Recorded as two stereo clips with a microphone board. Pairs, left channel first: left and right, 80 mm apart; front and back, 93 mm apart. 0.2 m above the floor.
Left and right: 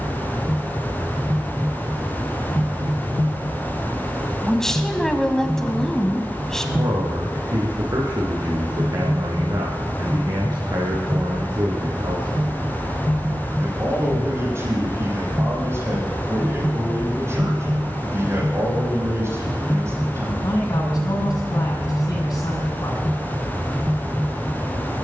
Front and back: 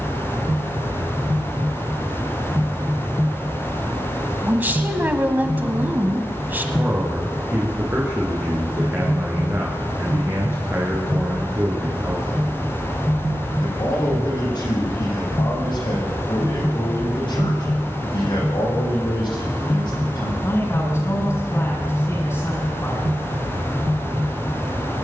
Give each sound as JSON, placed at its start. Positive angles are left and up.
{"t": 4.4, "sound": "a woman speaking", "azimuth_deg": 165, "distance_m": 1.5}
{"t": 6.8, "sound": "a man speaking", "azimuth_deg": -120, "distance_m": 2.5}
{"t": 13.6, "sound": "a man speaking", "azimuth_deg": -35, "distance_m": 9.0}
{"t": 20.4, "sound": "a man speaking", "azimuth_deg": 60, "distance_m": 8.0}